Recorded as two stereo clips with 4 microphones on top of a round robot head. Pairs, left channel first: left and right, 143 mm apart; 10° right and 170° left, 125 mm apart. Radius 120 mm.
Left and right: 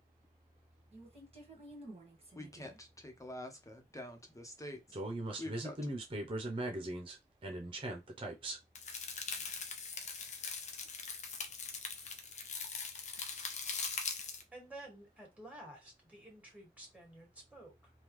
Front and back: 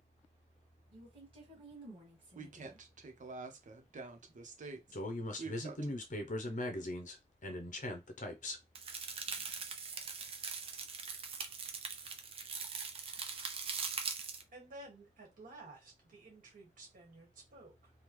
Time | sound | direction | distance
0.9 | a woman speaking | 140° right | 1.8 m
2.4 | a woman speaking | 160° left | 0.9 m
4.9 | a man speaking | 35° right | 0.6 m
8.8 | a crack | 125° left | 0.6 m
14.5 | a woman speaking | 170° right | 1.8 m